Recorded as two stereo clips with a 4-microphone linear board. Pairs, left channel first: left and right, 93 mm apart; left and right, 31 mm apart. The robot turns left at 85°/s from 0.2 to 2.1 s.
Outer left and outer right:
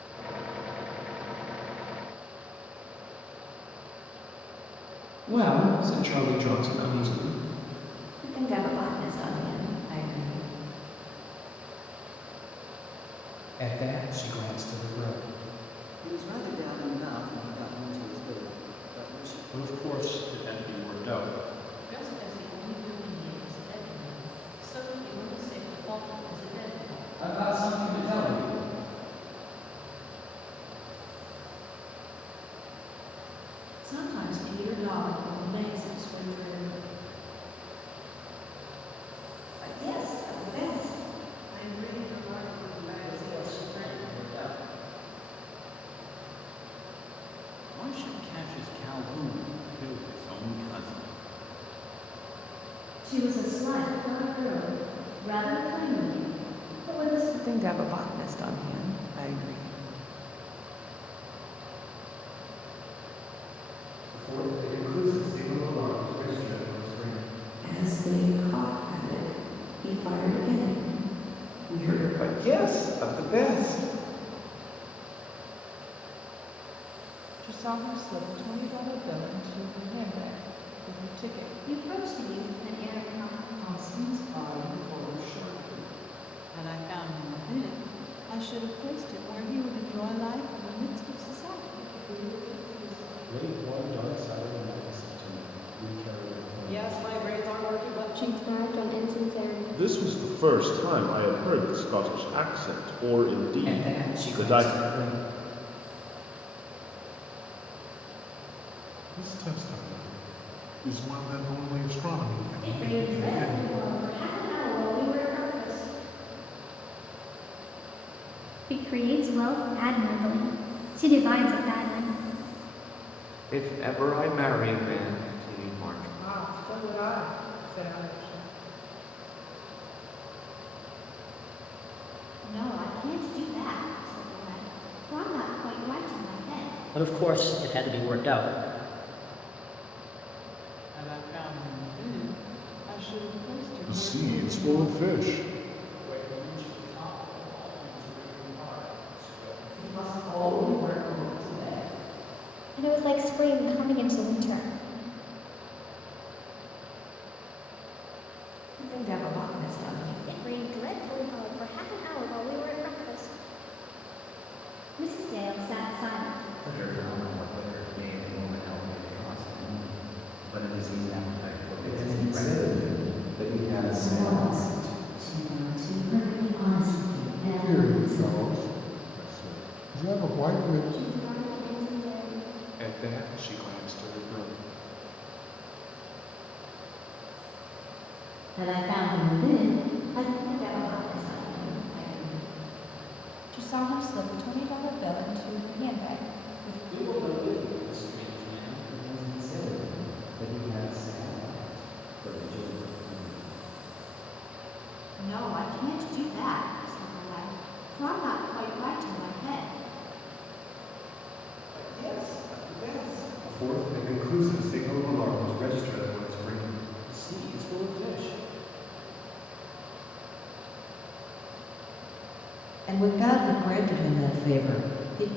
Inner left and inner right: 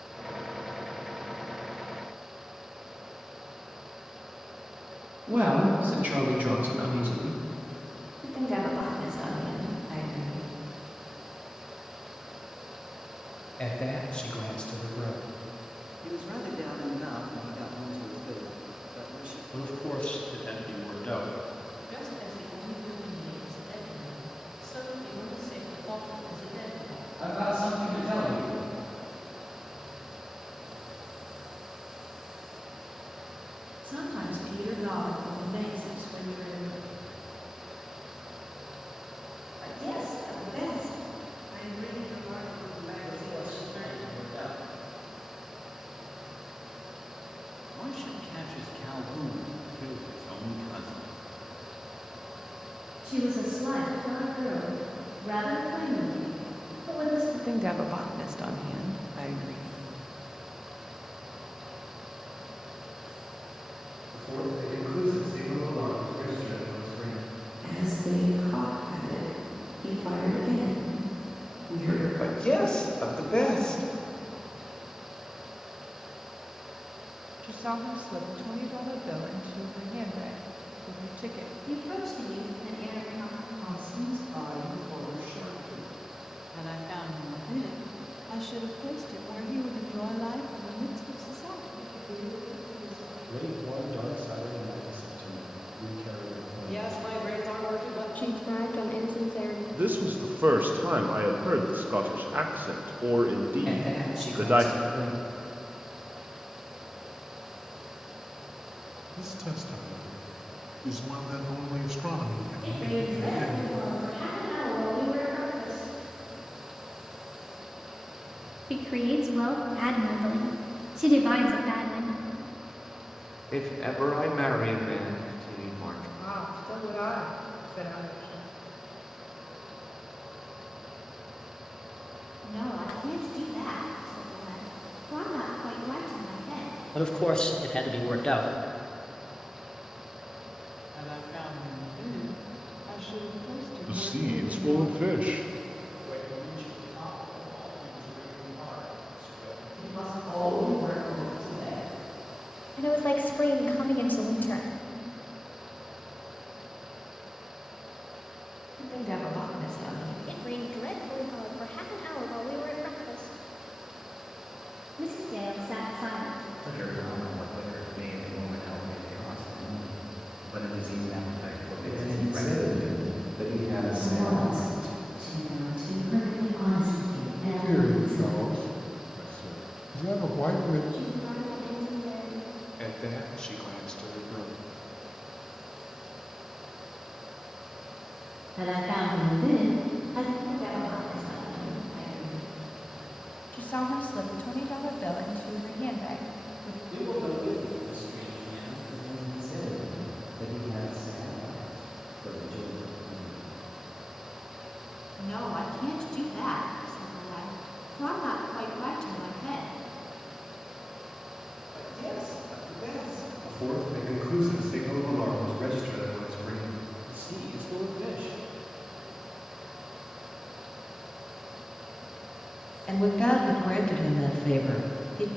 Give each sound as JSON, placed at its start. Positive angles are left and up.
{"t": 5.3, "sound": "a woman speaking", "side_deg": -75, "distance_m": 1.3}
{"t": 8.2, "sound": "a woman speaking", "side_deg": -15, "distance_m": 1.4}
{"t": 13.6, "sound": "a man speaking", "side_deg": 35, "distance_m": 0.8}
{"t": 16.0, "sound": "a man speaking", "side_deg": -40, "distance_m": 0.9}
{"t": 19.5, "sound": "a man speaking", "side_deg": 30, "distance_m": 0.9}
{"t": 21.9, "sound": "a woman speaking", "side_deg": 10, "distance_m": 1.7}
{"t": 27.2, "sound": "a man speaking", "side_deg": -85, "distance_m": 1.8}
{"t": 33.8, "sound": "a woman speaking", "side_deg": -60, "distance_m": 1.1}
{"t": 39.6, "sound": "a woman speaking", "side_deg": -20, "distance_m": 2.5}
{"t": 41.5, "sound": "a man speaking", "side_deg": -40, "distance_m": 1.8}
{"t": 43.0, "sound": "a man speaking", "side_deg": -85, "distance_m": 2.5}
{"t": 47.8, "sound": "a man speaking", "side_deg": 0, "distance_m": 0.7}
{"t": 53.0, "sound": "a woman speaking", "side_deg": -70, "distance_m": 1.2}
{"t": 57.3, "sound": "a woman speaking", "side_deg": -30, "distance_m": 0.5}
{"t": 64.1, "sound": "a man speaking", "side_deg": -60, "distance_m": 1.8}
{"t": 67.6, "sound": "a woman speaking", "side_deg": -20, "distance_m": 1.1}
{"t": 72.2, "sound": "a woman speaking", "side_deg": 20, "distance_m": 0.9}
{"t": 77.4, "sound": "a woman speaking", "side_deg": -55, "distance_m": 0.6}
{"t": 81.7, "sound": "a woman speaking", "side_deg": 5, "distance_m": 2.5}
{"t": 83.6, "sound": "a woman speaking", "side_deg": -80, "distance_m": 1.3}
{"t": 86.5, "sound": "a woman speaking", "side_deg": 5, "distance_m": 0.5}
{"t": 91.7, "sound": "a woman speaking", "side_deg": -80, "distance_m": 1.8}
{"t": 93.3, "sound": "a man speaking", "side_deg": -65, "distance_m": 1.3}
{"t": 96.7, "sound": "a man speaking", "side_deg": 10, "distance_m": 1.2}
{"t": 98.2, "sound": "a woman speaking", "side_deg": 55, "distance_m": 0.6}
{"t": 99.7, "sound": "a man speaking", "side_deg": -75, "distance_m": 0.5}
{"t": 103.7, "sound": "a man speaking", "side_deg": -10, "distance_m": 0.9}
{"t": 109.2, "sound": "a man speaking", "side_deg": -15, "distance_m": 0.6}
{"t": 112.6, "sound": "a woman speaking", "side_deg": -15, "distance_m": 2.0}
{"t": 118.7, "sound": "a woman speaking", "side_deg": -20, "distance_m": 0.9}
{"t": 123.5, "sound": "a man speaking", "side_deg": 15, "distance_m": 0.7}
{"t": 126.2, "sound": "a woman speaking", "side_deg": 55, "distance_m": 0.6}
{"t": 132.4, "sound": "a woman speaking", "side_deg": -5, "distance_m": 0.7}
{"t": 136.9, "sound": "a man speaking", "side_deg": 20, "distance_m": 0.6}
{"t": 140.9, "sound": "a woman speaking", "side_deg": 10, "distance_m": 0.8}
{"t": 143.9, "sound": "a man speaking", "side_deg": -40, "distance_m": 0.5}
{"t": 146.1, "sound": "a man speaking", "side_deg": -40, "distance_m": 2.5}
{"t": 149.8, "sound": "a woman speaking", "side_deg": -35, "distance_m": 2.0}
{"t": 152.8, "sound": "a woman speaking", "side_deg": 70, "distance_m": 0.5}
{"t": 158.8, "sound": "a woman speaking", "side_deg": 25, "distance_m": 1.4}
{"t": 160.3, "sound": "a woman speaking", "side_deg": 30, "distance_m": 0.8}
{"t": 165.0, "sound": "a woman speaking", "side_deg": -50, "distance_m": 0.8}
{"t": 166.6, "sound": "a man speaking", "side_deg": -45, "distance_m": 1.6}
{"t": 171.8, "sound": "a man speaking", "side_deg": -40, "distance_m": 1.9}
{"t": 174.0, "sound": "a woman speaking", "side_deg": -60, "distance_m": 1.9}
{"t": 177.4, "sound": "a man speaking", "side_deg": 45, "distance_m": 0.7}
{"t": 180.9, "sound": "a woman speaking", "side_deg": -70, "distance_m": 1.5}
{"t": 182.8, "sound": "a man speaking", "side_deg": 15, "distance_m": 0.7}
{"t": 188.6, "sound": "a woman speaking", "side_deg": -45, "distance_m": 0.8}
{"t": 190.3, "sound": "a woman speaking", "side_deg": -20, "distance_m": 2.5}
{"t": 193.5, "sound": "a woman speaking", "side_deg": 65, "distance_m": 0.7}
{"t": 196.9, "sound": "a man speaking", "side_deg": -80, "distance_m": 2.5}
{"t": 198.9, "sound": "a man speaking", "side_deg": -25, "distance_m": 0.9}
{"t": 205.2, "sound": "a woman speaking", "side_deg": 30, "distance_m": 1.3}
{"t": 211.7, "sound": "a woman speaking", "side_deg": -15, "distance_m": 1.8}
{"t": 213.4, "sound": "a man speaking", "side_deg": -20, "distance_m": 1.6}
{"t": 217.1, "sound": "a man speaking", "side_deg": -65, "distance_m": 1.1}
{"t": 222.9, "sound": "a woman speaking", "side_deg": 35, "distance_m": 1.0}